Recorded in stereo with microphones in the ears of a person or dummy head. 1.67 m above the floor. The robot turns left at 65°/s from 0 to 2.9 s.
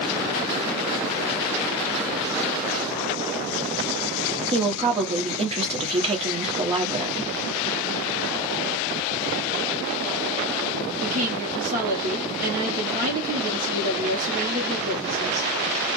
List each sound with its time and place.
4.5 s a woman speaking: 30° right (ahead or behind), 0.8 m
11.0 s a woman speaking: 45° right (ahead or behind), 0.8 m